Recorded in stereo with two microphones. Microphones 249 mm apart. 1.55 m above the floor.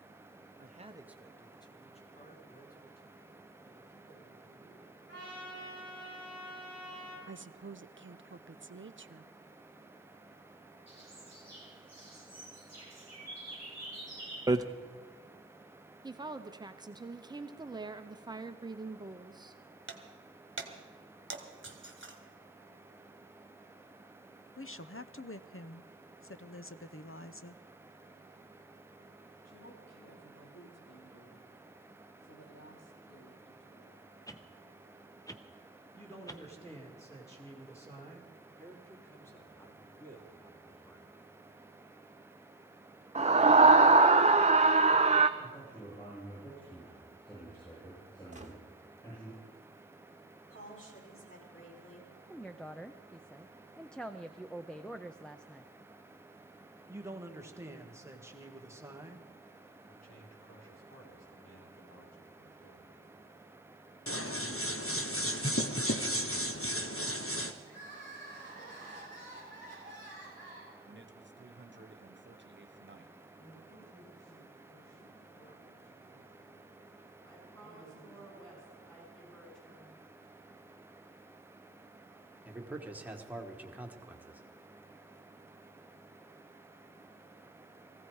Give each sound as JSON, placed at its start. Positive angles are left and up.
{"t": 0.6, "sound": "a man speaking", "side_deg": -40, "distance_m": 0.8}
{"t": 5.1, "sound": "a trumpet", "side_deg": 70, "distance_m": 6.0}
{"t": 7.3, "sound": "a woman speaking", "side_deg": -50, "distance_m": 0.5}
{"t": 10.9, "sound": "a bird", "side_deg": 85, "distance_m": 8.5}
{"t": 14.5, "sound": "hammering", "side_deg": -15, "distance_m": 0.7}
{"t": 16.0, "sound": "a woman speaking", "side_deg": -15, "distance_m": 0.6}
{"t": 19.9, "sound": "breaking glass", "side_deg": -50, "distance_m": 1.6}
{"t": 24.6, "sound": "a woman speaking", "side_deg": 55, "distance_m": 0.6}
{"t": 29.4, "sound": "a woman speaking", "side_deg": 80, "distance_m": 3.5}
{"t": 34.3, "sound": "a whoosh", "side_deg": 15, "distance_m": 0.7}
{"t": 35.9, "sound": "a man speaking", "side_deg": 10, "distance_m": 2.0}
{"t": 38.6, "sound": "a man speaking", "side_deg": 10, "distance_m": 2.5}
{"t": 43.1, "sound": "a scream", "side_deg": -25, "distance_m": 0.5}
{"t": 45.4, "sound": "a man speaking", "side_deg": 15, "distance_m": 9.0}
{"t": 48.3, "sound": "a gunshot", "side_deg": -30, "distance_m": 1.3}
{"t": 50.5, "sound": "a woman speaking", "side_deg": 55, "distance_m": 5.5}
{"t": 52.3, "sound": "a woman speaking", "side_deg": 5, "distance_m": 0.5}
{"t": 56.9, "sound": "a man speaking", "side_deg": -10, "distance_m": 1.5}
{"t": 59.9, "sound": "a man speaking", "side_deg": 80, "distance_m": 4.0}
{"t": 64.1, "sound": "scissors", "side_deg": 55, "distance_m": 1.0}
{"t": 67.7, "sound": "crying", "side_deg": 75, "distance_m": 8.0}
{"t": 70.9, "sound": "a man speaking", "side_deg": -45, "distance_m": 1.1}
{"t": 73.4, "sound": "a man speaking", "side_deg": 70, "distance_m": 8.0}
{"t": 77.2, "sound": "a woman speaking", "side_deg": 15, "distance_m": 6.0}
{"t": 82.5, "sound": "a man speaking", "side_deg": -5, "distance_m": 1.4}